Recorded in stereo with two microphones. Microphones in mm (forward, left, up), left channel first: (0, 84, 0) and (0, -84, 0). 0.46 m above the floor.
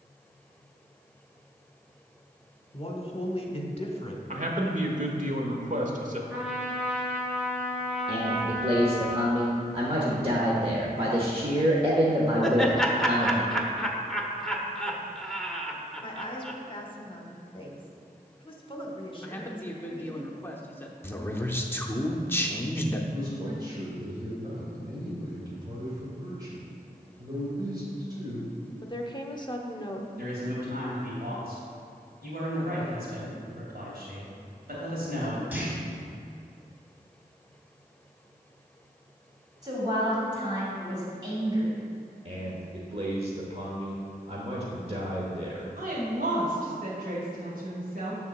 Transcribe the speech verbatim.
One wholly indifferent. I happen to be a good dealer request, he said. And for the place upon me, I might have died there by the sheer effect of my will, honestly. My eyes were fastened on the place. It was full of reassurance. I happen to be a good dealer request, he said. The river's tune changed. The slight shift that he had done anyway departed from virtue, and there were reasons, too. But there came a sudden note. There is no time to be lost. You are in the right, husband, replied she. But let us know. So Wild Thyme was angry. And if it blazed upon me, I might have died there. I am lost, said Drakestail to himself.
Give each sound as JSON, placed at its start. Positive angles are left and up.
{"t": 2.7, "sound": "a man speaking", "side_deg": 35, "distance_m": 1.1}
{"t": 4.3, "sound": "a man speaking", "side_deg": -50, "distance_m": 1.2}
{"t": 6.3, "sound": "a trumpet", "side_deg": -5, "distance_m": 2.5}
{"t": 8.1, "sound": "a man speaking", "side_deg": -35, "distance_m": 1.1}
{"t": 12.4, "sound": "laughter", "side_deg": 5, "distance_m": 1.1}
{"t": 16.0, "sound": "a woman speaking", "side_deg": 30, "distance_m": 1.1}
{"t": 19.2, "sound": "a man speaking", "side_deg": 10, "distance_m": 0.8}
{"t": 21.0, "sound": "a man speaking", "side_deg": 15, "distance_m": 0.7}
{"t": 23.1, "sound": "a man speaking", "side_deg": -25, "distance_m": 2.0}
{"t": 28.8, "sound": "a woman speaking", "side_deg": 25, "distance_m": 0.8}
{"t": 30.2, "sound": "a man speaking", "side_deg": -65, "distance_m": 2.5}
{"t": 35.5, "sound": "a clunk", "side_deg": -10, "distance_m": 2.0}
{"t": 39.6, "sound": "a woman speaking", "side_deg": -25, "distance_m": 3.0}
{"t": 42.2, "sound": "a man speaking", "side_deg": -40, "distance_m": 1.1}
{"t": 45.8, "sound": "a woman speaking", "side_deg": -60, "distance_m": 2.0}